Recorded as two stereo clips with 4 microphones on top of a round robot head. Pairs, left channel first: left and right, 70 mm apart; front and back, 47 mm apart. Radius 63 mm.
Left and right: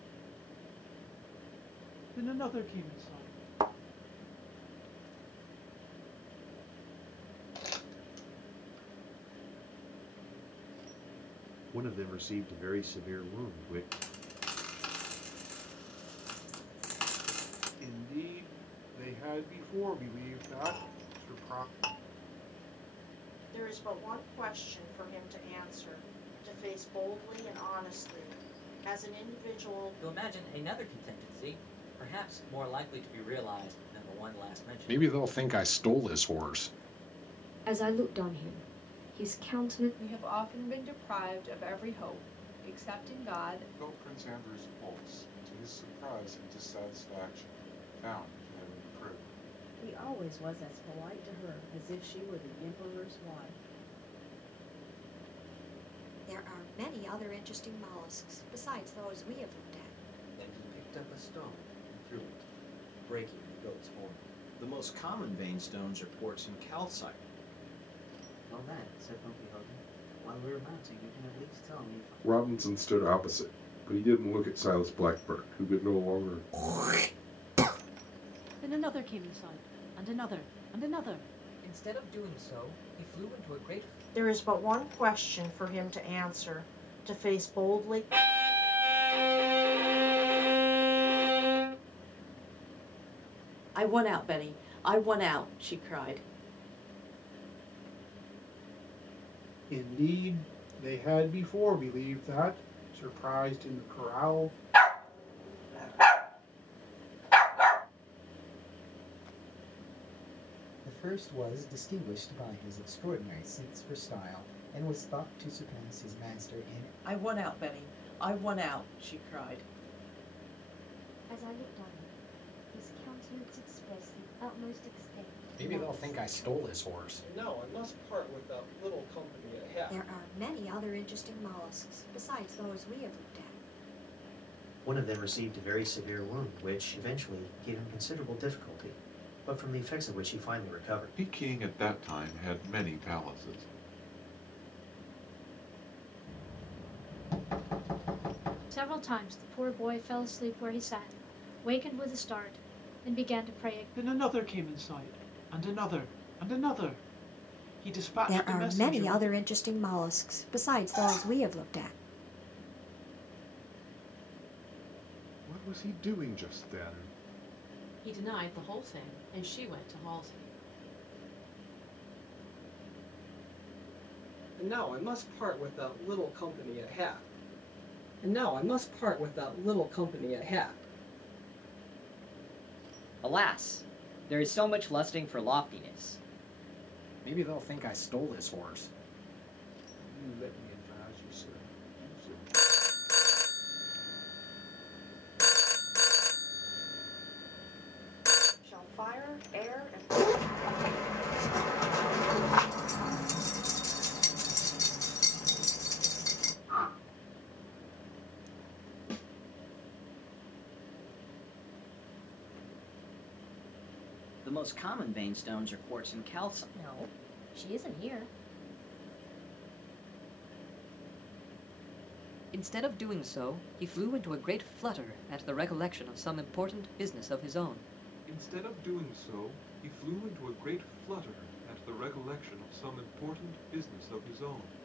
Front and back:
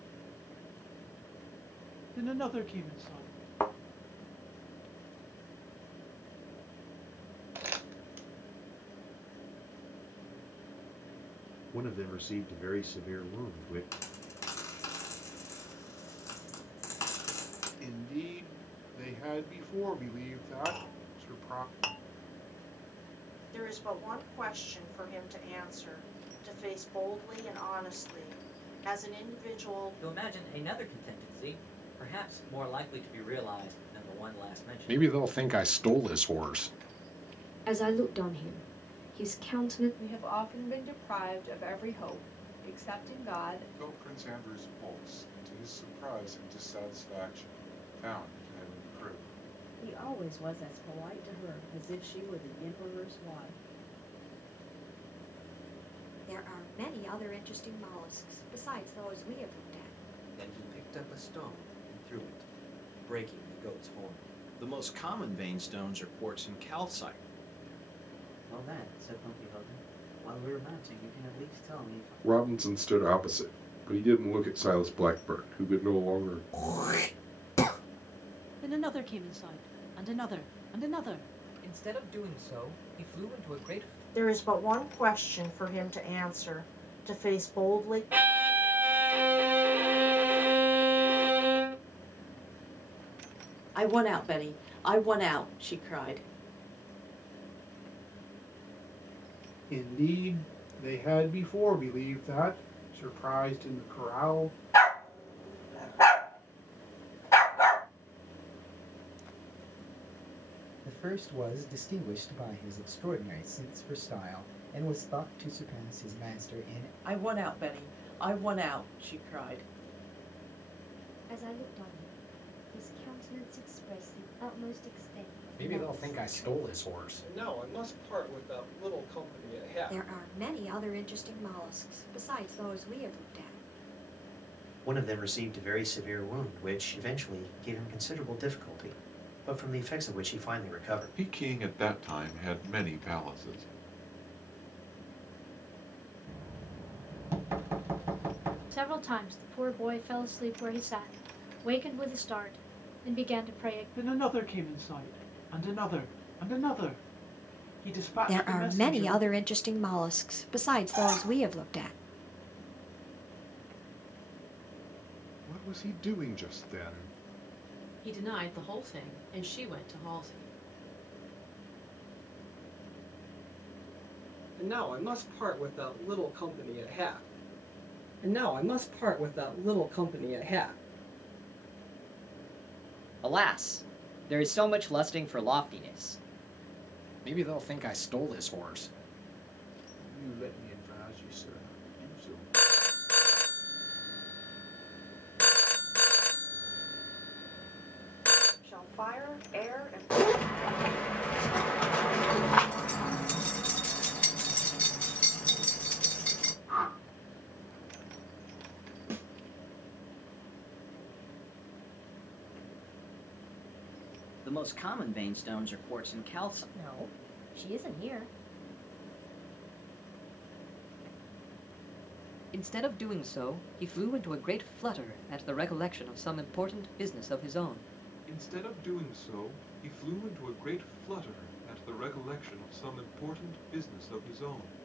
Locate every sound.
2.2 s a woman speaking: 130° left, 0.7 m; by 3.4 s 75° left, 1.5 m
3.6 s a thud: 60° right, 0.5 m
7.5 s crumpling: 135° left, 0.8 m
11.7 s a man speaking: 35° right, 1.1 m
13.9 s a dropped coin: 10° left, 0.9 m
17.8 s a man speaking: 105° right, 0.9 m
20.6 s a clink: 95° left, 1.3 m
23.5 s a woman speaking: 90° left, 3 m
30.0 s a man speaking: 40° left, 1.9 m
34.9 s a man speaking: 170° left, 0.7 m
37.7 s a woman speaking: 60° right, 1.3 m
40.0 s a woman speaking: 25° left, 1.8 m
43.8 s a man speaking: 100° left, 2.5 m
49.8 s a woman speaking: 45° left, 1.6 m
56.3 s a woman speaking: 10° left, 1.4 m
60.4 s a man speaking: 90° left, 2 m
64.6 s a man speaking: 95° left, 1.2 m
68.5 s a man speaking: 130° left, 2.5 m
72.2 s a man speaking: 130° left, 1.0 m
76.5 s throat clearing: 40° right, 0.5 m
78.6 s a woman speaking: 120° right, 0.7 m
81.6 s a man speaking: 125° left, 2.5 m
84.2 s a woman speaking: 30° left, 1.7 m
88.1 s a violin: 145° right, 0.5 m
93.8 s a woman speaking: 45° right, 1.1 m
99.7 s a man speaking: 50° left, 1.7 m
104.7 s a dog barking: 25° left, 1.8 m
110.8 s a man speaking: 125° left, 2.5 m
117.0 s a woman speaking: 155° left, 1.3 m
121.3 s a woman speaking: 80° left, 3 m
125.6 s a man speaking: 35° left, 1.9 m
127.2 s a man speaking: 90° left, 3 m
129.9 s a woman speaking: 140° left, 1.5 m
134.8 s a man speaking: 90° left, 2.5 m
141.2 s a man speaking: 135° left, 1.3 m
146.3 s knocking: 145° left, 1.7 m
148.7 s a woman speaking: 165° left, 1.0 m
154.0 s a woman speaking: 5° left, 1.6 m
158.3 s a woman speaking: 65° left, 0.9 m
160.9 s a squeak: 145° left, 0.7 m
165.5 s a man speaking: 110° right, 0.7 m
168.0 s a woman speaking: 95° left, 2 m
174.6 s a man speaking: 140° left, 2.5 m
178.2 s a man speaking: 150° left, 2 m
183.2 s a man speaking: 135° left, 0.7 m
187.2 s a man speaking: 100° left, 1.0 m
190.0 s a man speaking: 85° left, 2.5 m
192.5 s a phone ringing: 50° left, 0.5 m
198.6 s a woman speaking: 55° left, 2 m
200.1 s a zipper: 60° left, 1.3 m
206.7 s a whoosh: 85° left, 3 m
209.1 s a snare drum: 155° left, 0.7 m
214.4 s a man speaking: 35° left, 0.9 m
216.8 s a woman speaking: straight behind, 1.0 m
222.5 s a man speaking: 20° right, 0.7 m
228.3 s a man speaking: 50° right, 1.5 m